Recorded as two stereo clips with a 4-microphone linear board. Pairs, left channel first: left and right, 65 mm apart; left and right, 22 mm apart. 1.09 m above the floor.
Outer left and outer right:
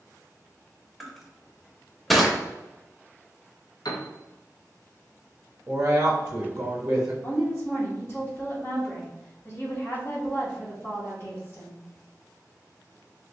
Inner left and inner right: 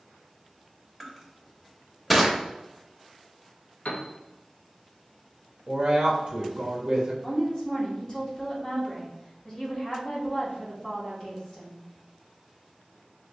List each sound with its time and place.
1.0 s crushing: centre (ahead or behind), 0.7 m
3.9 s a piano: 80° left, 0.7 m
5.7 s a woman speaking: 30° right (ahead or behind), 0.7 m
7.2 s a woman speaking: 35° left (ahead or behind), 1.3 m